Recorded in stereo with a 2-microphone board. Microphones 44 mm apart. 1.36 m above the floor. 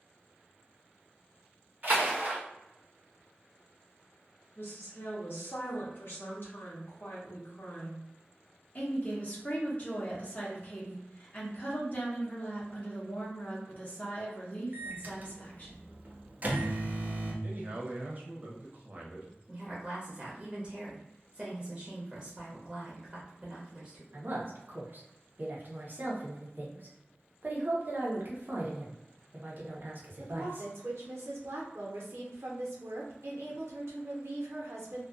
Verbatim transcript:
Missus Hale was silent for some time, quietly crying. Amy gave a scream of joy at the sight of Katie and cuddled down in her lap under the warm rug with a sigh of relief and satisfaction. Anyhow, they asked her about the climate. We had our glasses out, even Terry, setting his machine for a spiral glide and clapped the binoculars to I was, of course, be left to myself in many things, but he hoped that I would confide in him if I did not ask his advice. The profits which Missus Blackwell received from this work enabled her to relieve her husband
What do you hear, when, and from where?
1.8 s a splash: 45° right (ahead or behind), 1.0 m
4.6 s a woman speaking: 55° left (ahead or behind), 0.9 m
8.8 s a woman speaking: 40° left (ahead or behind), 1.0 m
14.7 s a microwave: 40° right (ahead or behind), 0.5 m
17.4 s a man speaking: 40° right (ahead or behind), 0.7 m
19.5 s a woman speaking: 25° right (ahead or behind), 0.6 m
24.1 s a woman speaking: 50° right (ahead or behind), 0.8 m
30.2 s a woman speaking: 85° right, 0.9 m